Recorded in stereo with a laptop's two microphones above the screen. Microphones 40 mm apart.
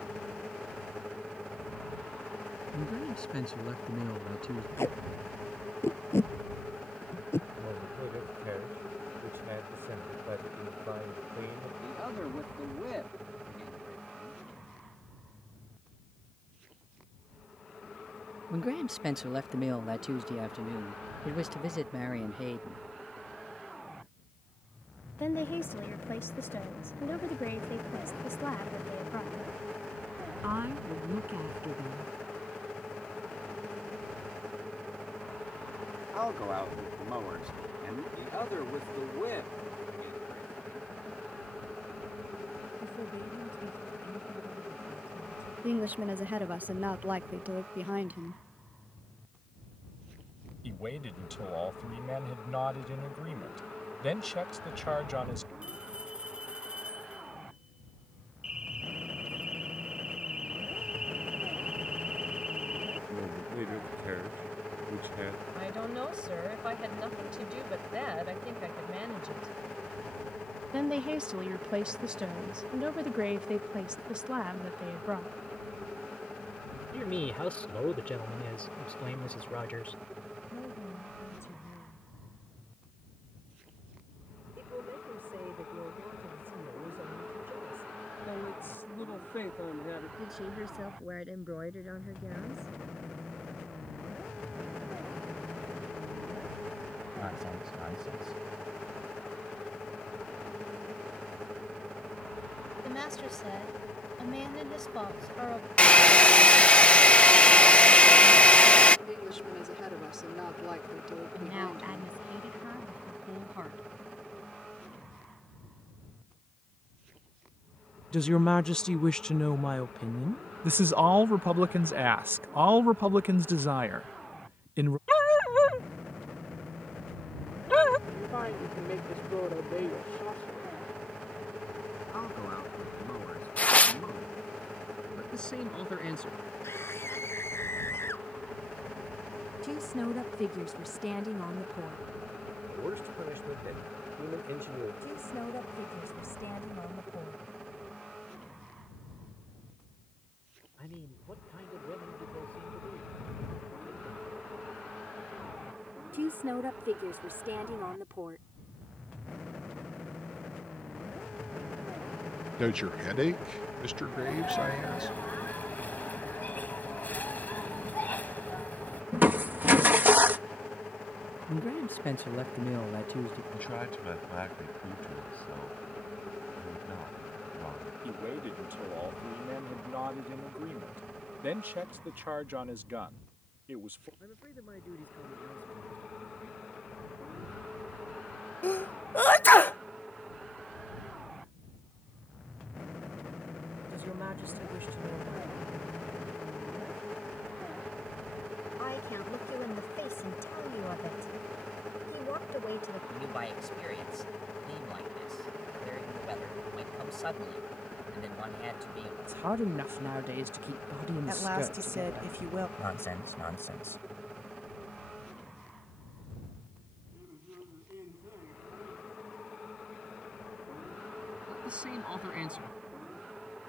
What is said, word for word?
I'm Granny Spencer left the mail by Tuesday. One included the carriage, which had the Senate budget inclined to clean. The other with the whip. When Graham Spencer left the mill that Tuesday afternoon, it was to visit Marion Hayden. Then they hastily replaced the stones, and over the grave they placed the slab that they had brought. I will look after them. I'll go out with the mowers, and the other with the whip. The Englishman is ahead of us and not likely to look behind him. He waited until all three men had nodded in agreement, then checked the charge on his... A moment later, the carriage, which had... I don't know, sir. If I had nothing to do but that, I think I could manage it. Then they hastily replaced the stones, and over the grave they placed the slab that they had brought. Dear me, how slow the gentleman is, exclaimed Missus Rogers. It will make him say that your confidence knows and jealous. And it's little faith on him. Did she herself wear it embroidered on her gowns? Nonsense, nonsense. The master said, a man and his faults are of... The Englishman is ahead of us and not likely to look behind him. Now Agnes hated her with her whole heart. Does your Majesty wish to know my opinion? This is all Republicans ask, all Republicans desire. In... Fine, you can make this road obey your saucer. I'll go out with the mowers. But the same author answered. Two snowed-up figures were standing on the porch. The worst punishment that human ingenuity. Two snowed-up figures were standing on the porch. I mean, what kind of women do they seem to be? Two snowed-up figures were standing on the porch. Does your headache, Mister Graves, I asked? When Graham Spencer left the mill that Tuesday, he tried to mathematically prove to himself he was not wrong. He waited until all three men had nodded in agreement, then checked the charge on his gun. It was full. I'm afraid that my duties call me elsewhere. Does your Majesty wish to know why? I can't look you in the face and tell you of it. He walked away to the... He knew by experience, a theme like this, clearing the weather, might come suddenly, and then one had to be... It's hard enough nowadays to keep body and skirt. At last he said, if you will... Nonsense, nonsense. The same author answered.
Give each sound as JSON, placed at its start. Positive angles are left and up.
{"t": 2.7, "sound": "a man speaking", "side_deg": 20}
{"t": 4.8, "sound": "tape being pulled", "side_deg": 80}
{"t": 7.6, "sound": "a man speaking", "side_deg": -70}
{"t": 11.8, "sound": "a man speaking", "side_deg": 0}
{"t": 18.5, "sound": "a man speaking", "side_deg": -10}
{"t": 25.2, "sound": "a woman speaking", "side_deg": 65}
{"t": 30.4, "sound": "a woman speaking", "side_deg": -50}
{"t": 36.1, "sound": "a man speaking", "side_deg": -30}
{"t": 38.1, "sound": "a man speaking", "side_deg": 65}
{"t": 42.8, "sound": "a woman speaking", "side_deg": 80}
{"t": 45.6, "sound": "a woman speaking", "side_deg": -40}
{"t": 50.6, "sound": "a man speaking", "side_deg": 5}
{"t": 55.6, "sound": "a bell", "side_deg": -25}
{"t": 58.4, "sound": "an alarm", "side_deg": -20}
{"t": 63.1, "sound": "a man speaking", "side_deg": -55}
{"t": 65.5, "sound": "a woman speaking", "side_deg": -25}
{"t": 70.7, "sound": "a woman speaking", "side_deg": -25}
{"t": 76.9, "sound": "a man speaking", "side_deg": 30}
{"t": 80.5, "sound": "a woman speaking", "side_deg": 80}
{"t": 84.6, "sound": "a woman speaking", "side_deg": -60}
{"t": 88.3, "sound": "a woman speaking", "side_deg": 55}
{"t": 90.2, "sound": "a woman speaking", "side_deg": -10}
{"t": 97.2, "sound": "a man speaking", "side_deg": -15}
{"t": 102.8, "sound": "a woman speaking", "side_deg": 10}
{"t": 105.8, "sound": "a hair dryer", "side_deg": 30}
{"t": 109.1, "sound": "a woman speaking", "side_deg": -15}
{"t": 111.3, "sound": "a woman speaking", "side_deg": -35}
{"t": 118.1, "sound": "a woman speaking", "side_deg": 20}
{"t": 120.6, "sound": "a man speaking", "side_deg": -55}
{"t": 125.1, "sound": "a dog barking", "side_deg": 25}
{"t": 128.1, "sound": "a woman speaking", "side_deg": 40}
{"t": 132.1, "sound": "a man speaking", "side_deg": 45}
{"t": 133.6, "sound": "tearing paper", "side_deg": 35}
{"t": 135.1, "sound": "a man speaking", "side_deg": 20}
{"t": 136.6, "sound": "a scream", "side_deg": 75}
{"t": 139.6, "sound": "a woman speaking", "side_deg": 0}
{"t": 142.7, "sound": "a man speaking", "side_deg": -70}
{"t": 145.0, "sound": "a woman speaking", "side_deg": 85}
{"t": 150.8, "sound": "a man speaking", "side_deg": 40}
{"t": 156.1, "sound": "a woman speaking", "side_deg": -50}
{"t": 162.6, "sound": "a man speaking", "side_deg": -15}
{"t": 164.2, "sound": "a sneeze", "side_deg": 45}
{"t": 169.1, "sound": "crushing", "side_deg": -45}
{"t": 171.5, "sound": "a man speaking", "side_deg": 50}
{"t": 173.5, "sound": "a man speaking", "side_deg": 35}
{"t": 178.0, "sound": "a man speaking", "side_deg": -50}
{"t": 184.2, "sound": "a man speaking", "side_deg": 40}
{"t": 188.6, "sound": "a sneeze", "side_deg": 50}
{"t": 193.9, "sound": "a woman speaking", "side_deg": -55}
{"t": 198.8, "sound": "a woman speaking", "side_deg": 80}
{"t": 203.1, "sound": "a man speaking", "side_deg": 10}
{"t": 209.2, "sound": "a woman speaking", "side_deg": -60}
{"t": 211.3, "sound": "a woman speaking", "side_deg": -70}
{"t": 212.8, "sound": "a man speaking", "side_deg": 70}
{"t": 217.1, "sound": "a man speaking", "side_deg": -85}
{"t": 221.5, "sound": "a man speaking", "side_deg": -30}